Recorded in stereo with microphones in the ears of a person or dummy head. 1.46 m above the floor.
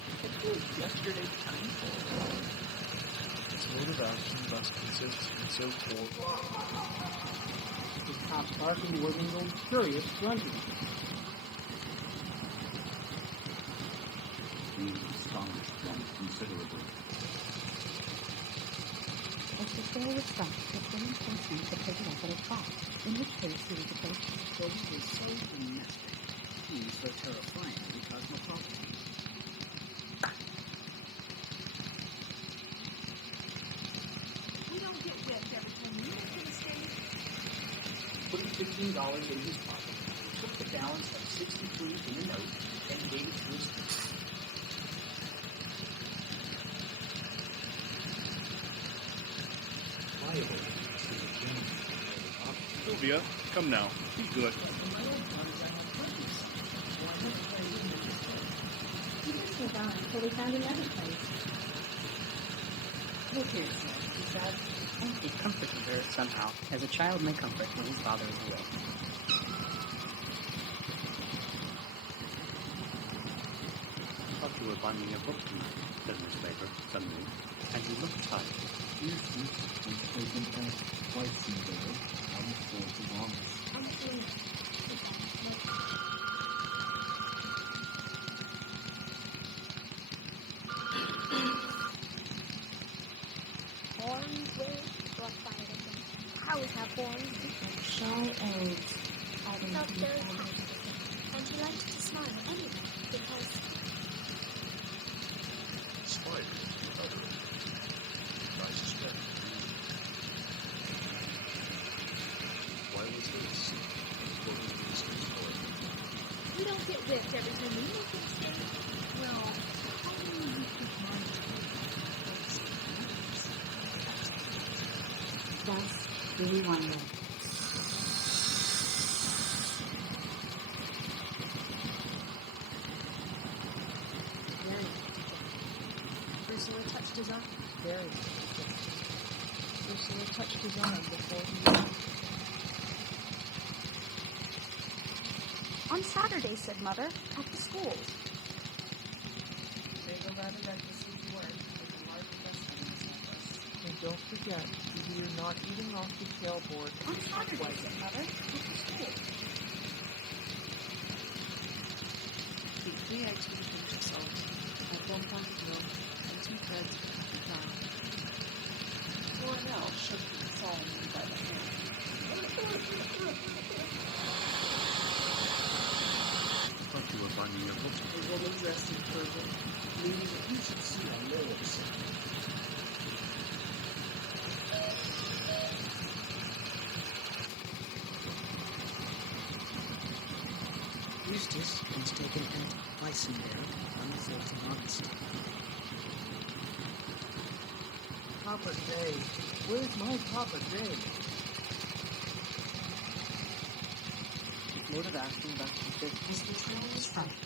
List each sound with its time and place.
0.2 s a man speaking: 50° right (ahead or behind), 0.8 m; by 1.7 s 15° left (ahead or behind), 1.4 m
1.8 s a cupboard door: 20° right (ahead or behind), 1.1 m
3.5 s a man speaking: 55° left (ahead or behind), 1.0 m
6.2 s laughter: 15° left (ahead or behind), 2 m
8.1 s a man speaking: 35° left (ahead or behind), 1.6 m
14.8 s a man speaking: 5° left (ahead or behind), 4 m
19.6 s a woman speaking: 30° right (ahead or behind), 0.8 m
24.6 s a man speaking: 60° left (ahead or behind), 0.8 m
30.2 s a clap: 55° left (ahead or behind), 2.5 m
34.7 s a woman speaking: 85° left, 1.2 m
38.3 s a man speaking: 25° right (ahead or behind), 5.5 m
43.9 s a dropped coin: 55° right (ahead or behind), 4 m
50.2 s a man speaking: 45° right (ahead or behind), 4.5 m
52.9 s a man speaking: 50° right (ahead or behind), 0.6 m
54.6 s a man speaking: 80° left, 3 m
59.2 s a woman speaking: 25° left (ahead or behind), 4.5 m
63.3 s a woman speaking: 25° right (ahead or behind), 3.5 m
65.2 s a man speaking: 40° right (ahead or behind), 0.8 m
69.3 s a cat meowing: 40° right (ahead or behind), 1.7 m
74.3 s a man speaking: 45° right (ahead or behind), 1.4 m
79.0 s a man speaking: 10° right (ahead or behind), 3 m
83.7 s a woman speaking: 75° left (ahead or behind), 1.8 m
85.7 s a phone ringing: 75° right (ahead or behind), 1.5 m
90.9 s throat clearing: 45° left (ahead or behind), 3.5 m
94.0 s a woman speaking: 20° left (ahead or behind), 1.0 m
97.6 s a woman speaking: 30° right (ahead or behind), 1.8 m
99.6 s a woman speaking: 75° right (ahead or behind), 1.4 m
106.0 s a man speaking: 70° right (ahead or behind), 1.7 m
112.9 s a man speaking: 85° left, 1.9 m
116.5 s a woman speaking: 55° left (ahead or behind), 0.8 m
119.1 s a woman speaking: 70° left (ahead or behind), 1.7 m
125.6 s a woman speaking: 65° right (ahead or behind), 1.8 m
127.4 s sawing: 70° right (ahead or behind), 1.4 m
134.3 s a woman speaking: 75° left (ahead or behind), 1.3 m
137.5 s a woman speaking: 20° left (ahead or behind), 0.8 m
140.8 s a door slam: 10° right (ahead or behind), 2.5 m
145.9 s a woman speaking: 15° right (ahead or behind), 0.8 m
150.0 s a woman speaking: 50° left (ahead or behind), 7 m
153.8 s a woman speaking: 30° left (ahead or behind), 0.8 m
157.1 s a woman speaking: 25° right (ahead or behind), 3 m
162.8 s a woman speaking: 70° left (ahead or behind), 0.5 m
169.4 s a woman speaking: 35° right (ahead or behind), 3.5 m
172.3 s a squeak: 60° right (ahead or behind), 2.5 m
174.0 s a hair dryer: 25° right (ahead or behind), 0.5 m
176.8 s a man speaking: 65° left (ahead or behind), 0.7 m
178.1 s a woman speaking: 55° left (ahead or behind), 4 m
180.5 s a man speaking: 80° right, 2.5 m
184.7 s a doorbell: 65° right (ahead or behind), 5 m
191.2 s a man speaking: 50° left (ahead or behind), 0.6 m
198.4 s a man speaking: 20° left (ahead or behind), 2 m
204.7 s a man speaking: 10° left (ahead or behind), 2 m
206.3 s a woman speaking: 80° left, 5 m